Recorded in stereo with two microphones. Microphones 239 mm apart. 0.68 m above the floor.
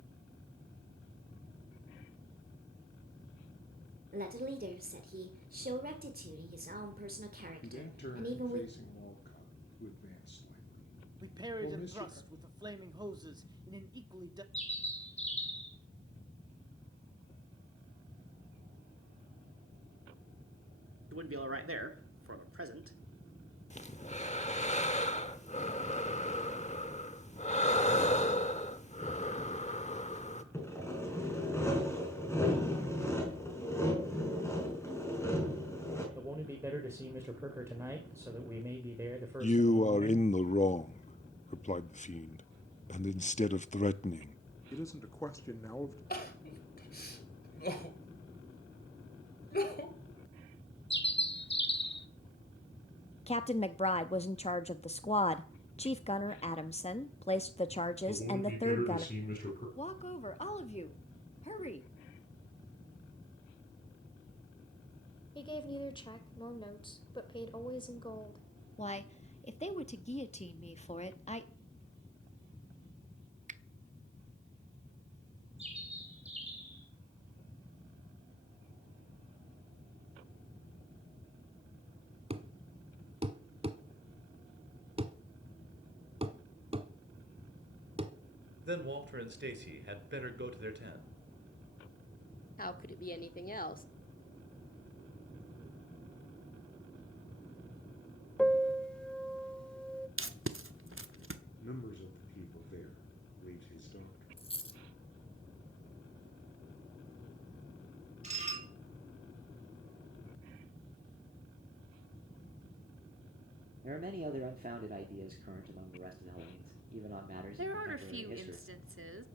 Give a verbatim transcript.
Let a leader, said he, show rectitude in his own personal character. He then turned and even and facing Walcott, who advanced slightly. We parried well, and Mister thrust with the flaming hoses in an equally... De- the windmill right there, for a present. Be better to see Mister Kirker tonight, so that we may be there the first... You are in the wrong, replied the fiend, and instead of threatening... It isn't a question now of... No. No. Captain McBride was in charge of the squad. Chief Gunner Adamson placed the charges, and the third gunner... See Mister Kirker. Walk over, all of you. Hurry. He gave neither check nor notes, but paid always in gold. Why, if they were to guillotine me for it, I... Then Walter and Stacy had better go to their tent. How could it be anything else? Numbers of the people there waved his dog. There are many other unfounded ideas current among the rest of the Hellenes, even on matters... There are a few history. instances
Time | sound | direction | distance
4.1 | a woman speaking | 40° right (ahead or behind) | 2.5 m
7.6 | a man speaking | 45° left (ahead or behind) | 1.5 m
11.2 | a man speaking | 15° right (ahead or behind) | 1.5 m
14.5 | a bird | 25° left (ahead or behind) | 4.5 m
21.1 | a man speaking | 60° right (ahead or behind) | 2.0 m
23.7 | breathing | 30° left (ahead or behind) | 1.1 m
30.5 | sawing | 10° left (ahead or behind) | 4 m
36.1 | a man speaking | 10° right (ahead or behind) | 2 m
39.4 | a man speaking | 30° left (ahead or behind) | 0.6 m
44.7 | a man speaking | 10° left (ahead or behind) | 0.9 m
46.1 | crying | 40° left (ahead or behind) | 2 m
50.9 | a bird | 45° left (ahead or behind) | 1.1 m
53.3 | a woman speaking | 25° left (ahead or behind) | 0.7 m
58.1 | a man speaking | 35° left (ahead or behind) | 6 m
59.8 | a woman speaking | 25° left (ahead or behind) | 1.2 m
65.3 | a woman speaking | 20° left (ahead or behind) | 2.5 m
68.8 | a woman speaking | 25° left (ahead or behind) | 1.2 m
73.5 | a finger snap | 30° right (ahead or behind) | 0.5 m
75.6 | a bird | 25° right (ahead or behind) | 5 m
82.3 | a thud | 25° right (ahead or behind) | 1.4 m
88.7 | a man speaking | 45° right (ahead or behind) | 2.5 m
92.6 | a woman speaking | 35° left (ahead or behind) | 1.3 m
98.4 | a piano | 5° left (ahead or behind) | 0.5 m
100.2 | tape being pulled | 55° right (ahead or behind) | 1.1 m
101.6 | a man speaking | 50° left (ahead or behind) | 1.8 m
104.4 | a dropped coin | 25° left (ahead or behind) | 1.8 m
108.2 | dishes clattering | 30° right (ahead or behind) | 7.5 m
113.8 | a man speaking | 35° right (ahead or behind) | 1.7 m
117.6 | a woman speaking | 60° right (ahead or behind) | 1.3 m